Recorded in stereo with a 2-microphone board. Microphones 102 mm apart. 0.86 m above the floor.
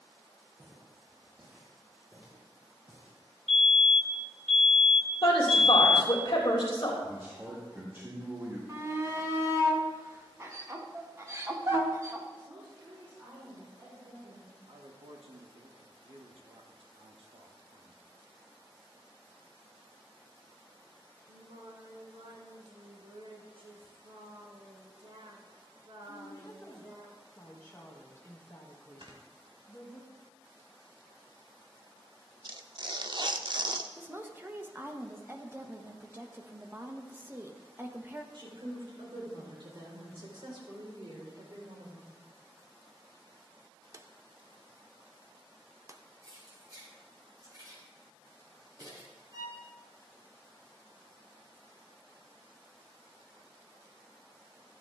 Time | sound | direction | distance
0.6 | footsteps | 50° right (ahead or behind) | 4.5 m
3.5 | a fire alarm | centre (ahead or behind) | 3.5 m
5.2 | a woman speaking | 55° left (ahead or behind) | 3 m
7.0 | a man speaking | 25° right (ahead or behind) | 1.6 m
8.7 | a shout | 30° right (ahead or behind) | 1.3 m
12.3 | a woman speaking | 55° right (ahead or behind) | 2.5 m
14.7 | a man speaking | 75° right (ahead or behind) | 1.4 m
21.3 | singing | 60° right (ahead or behind) | 1.6 m
26.1 | a woman speaking | 25° left (ahead or behind) | 1.1 m
29.0 | snoring | 60° right (ahead or behind) | 1.6 m
32.5 | tearing paper | 50° right (ahead or behind) | 0.5 m
34.0 | a woman speaking | 20° right (ahead or behind) | 0.8 m
38.3 | a woman speaking | 55° right (ahead or behind) | 3 m
43.9 | a drawer | 30° right (ahead or behind) | 0.5 m
46.2 | keys jangling | 40° right (ahead or behind) | 5 m
49.3 | a violin | 45° right (ahead or behind) | 4.5 m